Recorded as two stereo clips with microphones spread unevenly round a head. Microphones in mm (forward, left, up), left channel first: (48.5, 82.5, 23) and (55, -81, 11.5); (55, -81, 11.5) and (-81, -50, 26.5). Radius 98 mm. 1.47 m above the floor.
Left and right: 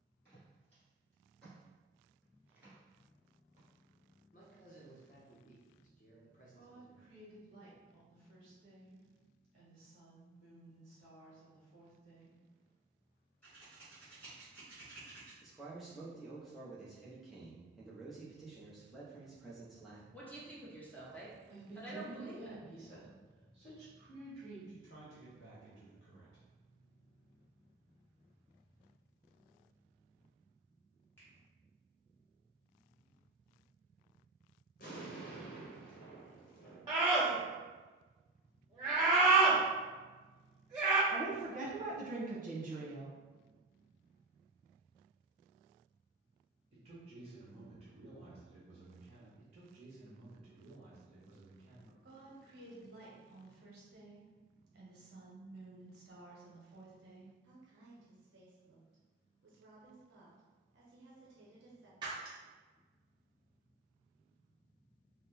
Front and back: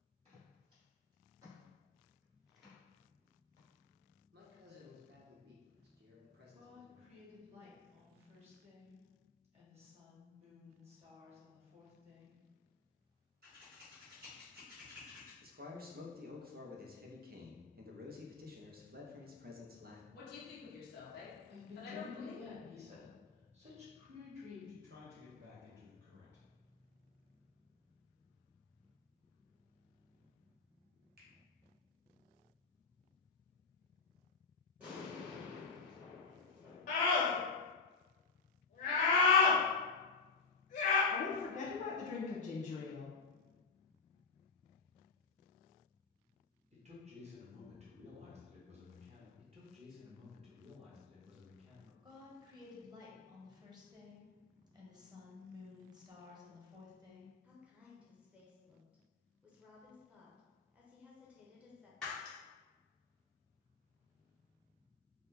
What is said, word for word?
My cousin was happy feet. Do you have presents in Well, I there? created light on the first day, and the sun, moon, and stars on the fourth day. The squire smote the oak floor with his heavy cane, and the rosy petitioners fled from his presence laughing. What do you think of yourself, eh? I've been But I don't dreaming believe again, he said. Such queer dreams. She tried to get back into the current. I won't forget about the drink of ginger ale. It took Jason a moment to realize that it was a mechanic. It took Jason a moment to realize that it was a mechanical. God created light on the first day, and the sun, moon, and stars on the fourth day. How kind his face looked, was Robin's thought, as he hesitated a second.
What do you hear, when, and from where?
0.2 s footsteps: 160° left, 2.0 m; by 3.7 s 50° right, 1.5 m
4.3 s a man speaking: 145° left, 0.7 m
6.5 s a woman speaking: 150° right, 1.9 m
13.4 s scissors: 175° left, 1.6 m
15.4 s a man speaking: 175° right, 0.6 m
20.1 s a woman speaking: 10° left, 1.1 m
21.5 s a woman speaking: 150° right, 2.0 m
24.7 s a man speaking: 140° left, 0.9 m
31.2 s a finger snap: 175° left, 0.8 m
34.8 s an explosion: 90° left, 0.9 m
36.9 s a scream: 25° right, 1.0 m
41.1 s a woman speaking: 50° right, 1.0 m
46.7 s a man speaking: 150° right, 1.3 m
49.4 s a man speaking: 150° right, 1.3 m
52.0 s a woman speaking: 130° right, 1.2 m
57.4 s a woman speaking: 110° right, 0.8 m
62.0 s breaking glass: 110° right, 1.1 m